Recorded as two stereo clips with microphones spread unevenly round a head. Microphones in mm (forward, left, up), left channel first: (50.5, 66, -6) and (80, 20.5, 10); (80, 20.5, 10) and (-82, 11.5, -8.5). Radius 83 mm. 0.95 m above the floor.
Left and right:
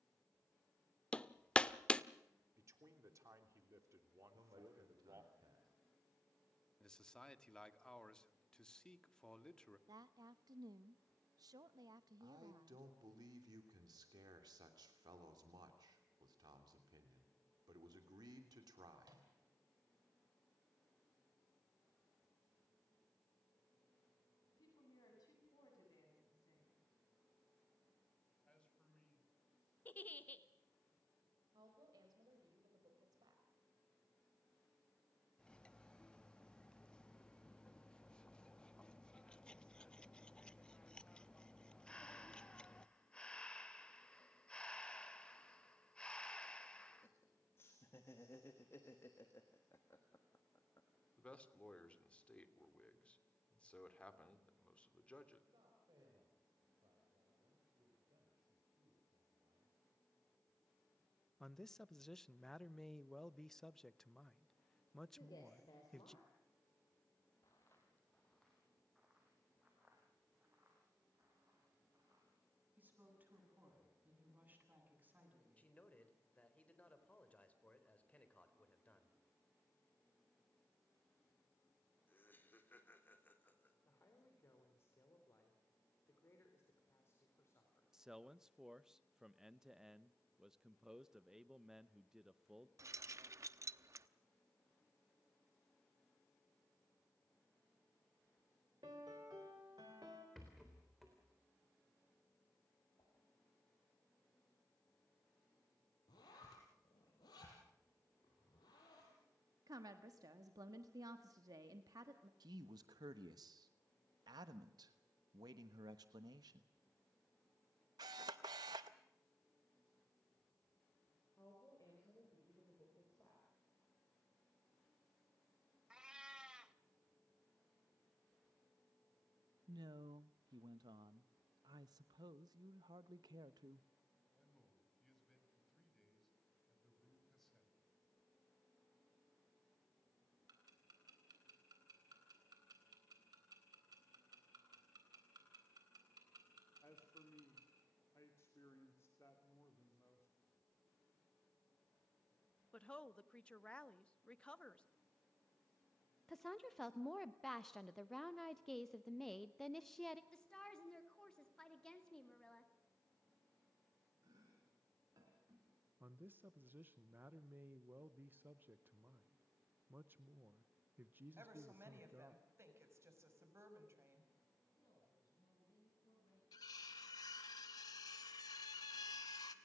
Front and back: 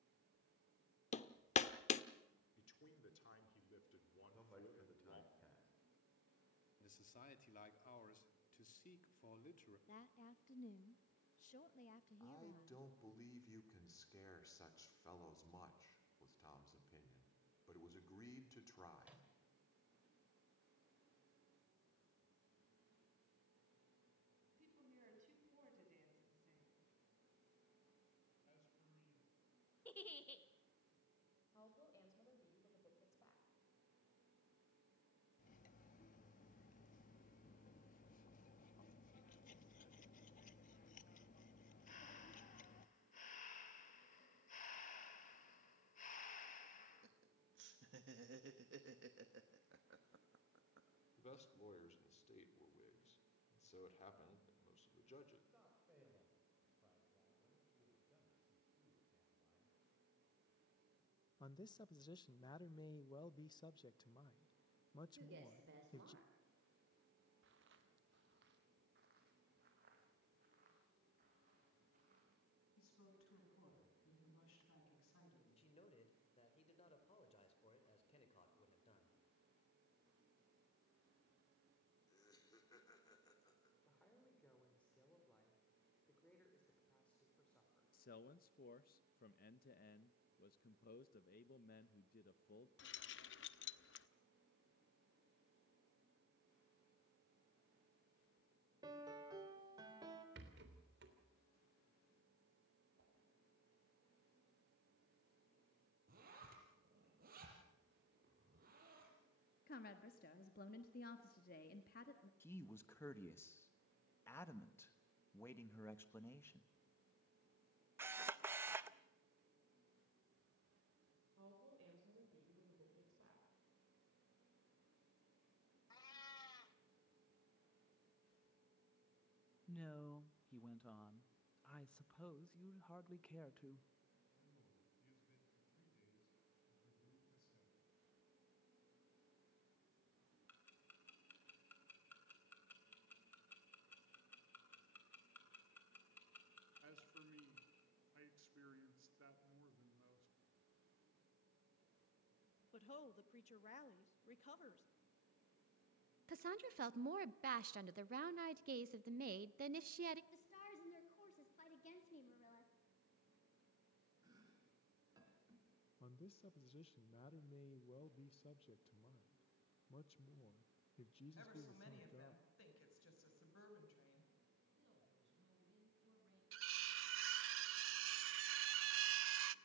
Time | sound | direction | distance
1.1 | hammering | 45° left | 0.9 m
2.6 | a man speaking | 20° right | 3 m
4.3 | a man speaking | 80° right | 3.5 m
6.8 | a man speaking | 50° left | 1.8 m
9.9 | a woman speaking | 50° right | 0.8 m
12.2 | a man speaking | 70° right | 3 m
19.0 | a microwave | 95° right | 3 m
24.5 | a woman speaking | 135° left | 7.5 m
28.4 | a man speaking | 50° left | 6 m
29.9 | a giggle | 85° left | 1.5 m
31.5 | a woman speaking | 70° right | 5.5 m
35.4 | cutlery clinking | 45° left | 0.7 m
41.9 | breathing | 50° left | 2 m
47.0 | laughter | straight behind | 1.2 m
51.2 | a man speaking | 55° left | 3 m
55.5 | a man speaking | 90° right | 4 m
61.4 | a man speaking | 65° left | 0.7 m
65.2 | a woman speaking | 165° left | 3 m
67.4 | footsteps | 170° right | 1.6 m
72.8 | a woman speaking | straight ahead | 10 m
75.6 | a man speaking | 60° left | 4 m
82.1 | laughter | 75° left | 3.5 m
83.8 | a man speaking | 85° left | 4 m
87.9 | a man speaking | 35° left | 0.7 m
92.8 | keys jangling | 25° right | 0.9 m
98.8 | a piano | 105° right | 2.5 m
100.3 | a rattle | 150° right | 3 m
103.0 | a whoosh | 175° left | 6 m
106.1 | a zipper | 145° left | 5.5 m
109.7 | a woman speaking | 40° right | 1.2 m
112.4 | a man speaking | 75° right | 1.1 m
118.0 | a camera shutter | 100° right | 0.6 m
121.4 | a woman speaking | 165° right | 4.5 m
125.9 | a cat meowing | 30° right | 0.8 m
129.7 | a man speaking | 85° right | 0.6 m
134.3 | a man speaking | 40° left | 6 m
140.5 | ticking | 75° right | 3.5 m
146.8 | a man speaking | 170° right | 2 m
152.7 | a woman speaking | 55° left | 1.0 m
156.3 | a woman speaking | 165° right | 0.7 m
160.3 | a woman speaking | 50° left | 2.5 m
164.2 | chopping | 105° right | 3.5 m
166.0 | a man speaking | 10° right | 0.6 m
171.4 | a woman speaking | 15° right | 5.5 m
174.8 | a man speaking | 165° left | 8 m
176.5 | cutlery clinking | 175° left | 0.6 m